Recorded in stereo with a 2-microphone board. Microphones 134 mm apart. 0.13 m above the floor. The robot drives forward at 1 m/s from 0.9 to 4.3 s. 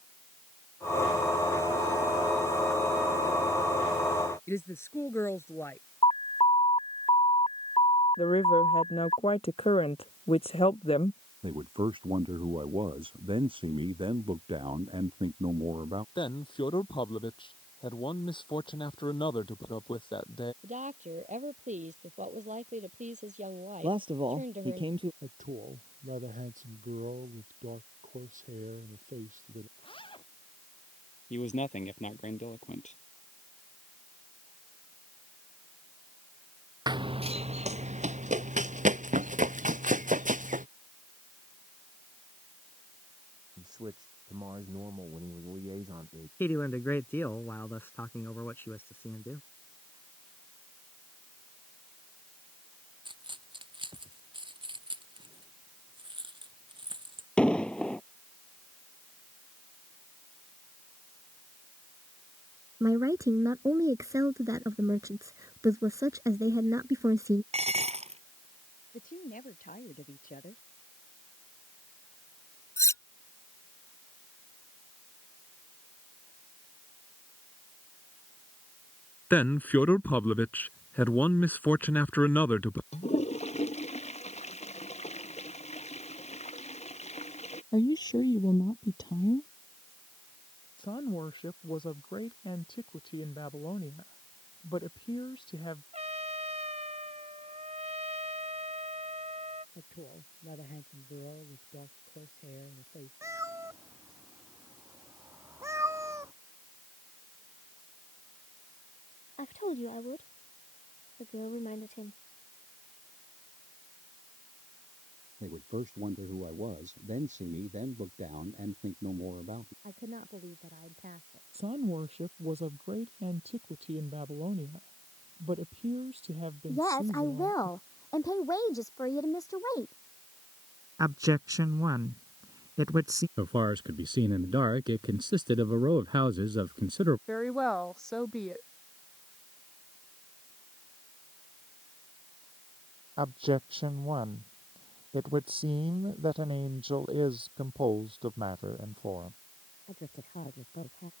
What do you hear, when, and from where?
4.5 s a woman speaking: 20° left (ahead or behind)
6.0 s an alarm: 45° left (ahead or behind)
8.2 s a woman speaking: 45° left (ahead or behind)
11.4 s a man speaking: 40° right (ahead or behind)
16.1 s a man speaking: 40° left (ahead or behind)
20.6 s a woman speaking: 65° right (ahead or behind)
23.8 s a man speaking: 40° right (ahead or behind)
25.2 s a man speaking: 75° right (ahead or behind)
29.8 s a zipper: 40° left (ahead or behind)
31.3 s a man speaking: 65° left (ahead or behind)
36.9 s running footsteps: 30° right (ahead or behind); by 40.6 s 75° right (ahead or behind)
43.6 s a man speaking: 30° right (ahead or behind)
46.4 s a man speaking: 15° left (ahead or behind)
53.0 s a dropped coin: 35° right (ahead or behind)
57.4 s an explosion: 10° left (ahead or behind)
62.8 s a woman speaking: 25° right (ahead or behind)
67.5 s dishes clattering: 50° right (ahead or behind)
68.9 s a woman speaking: 85° left
72.8 s cutlery clinking: 25° left (ahead or behind)
79.3 s a man speaking: 15° left (ahead or behind)
82.9 s a toilet flushing: 55° left (ahead or behind)
87.7 s a woman speaking: 30° left (ahead or behind)
90.8 s a woman speaking: 35° left (ahead or behind)
95.9 s a trumpet: 50° right (ahead or behind)
99.8 s a man speaking: 85° left
103.2 s a cat meowing: 20° right (ahead or behind)
109.4 s a woman speaking: 60° left (ahead or behind)
115.4 s a man speaking: 65° right (ahead or behind)
119.8 s a woman speaking: 75° right (ahead or behind)
121.5 s a woman speaking: 50° right (ahead or behind)
126.7 s a woman speaking: 25° left (ahead or behind)
131.0 s a man speaking: 25° right (ahead or behind)
133.4 s a man speaking: 35° right (ahead or behind)
137.3 s a woman speaking: 5° left (ahead or behind)
143.2 s a man speaking: 40° right (ahead or behind)
149.9 s a woman speaking: 75° left (ahead or behind)